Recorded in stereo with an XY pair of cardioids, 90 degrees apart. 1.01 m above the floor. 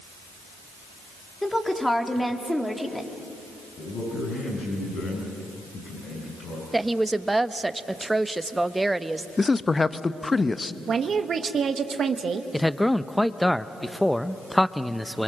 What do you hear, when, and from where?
1.4 s a woman speaking: 10° left, 2.5 m
3.8 s a man speaking: 65° left, 10 m
6.7 s a woman speaking: 15° right, 0.8 m
9.4 s a man speaking: 25° left, 0.8 m
10.9 s a man speaking: 55° right, 1.2 m
12.5 s a man speaking: 5° left, 0.5 m